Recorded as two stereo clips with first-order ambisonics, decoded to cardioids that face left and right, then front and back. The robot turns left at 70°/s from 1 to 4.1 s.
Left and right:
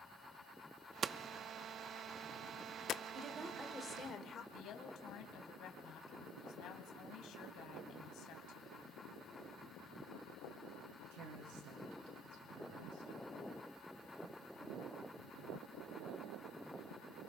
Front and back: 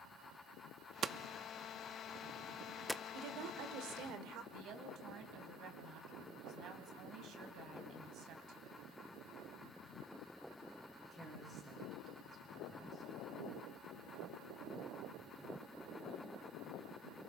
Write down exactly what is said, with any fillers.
He did not understand how... The yellow torrent of the Reknok was now his only sure guide in his start. Kara stepped into his presence.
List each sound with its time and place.
1.0 s hammering: 140° right, 0.5 m; by 3.0 s 80° left, 0.5 m
3.1 s a woman speaking: 145° right, 2.5 m; by 4.4 s 145° left, 2.5 m
4.5 s a woman speaking: 135° left, 3.5 m
11.1 s a woman speaking: 105° right, 8 m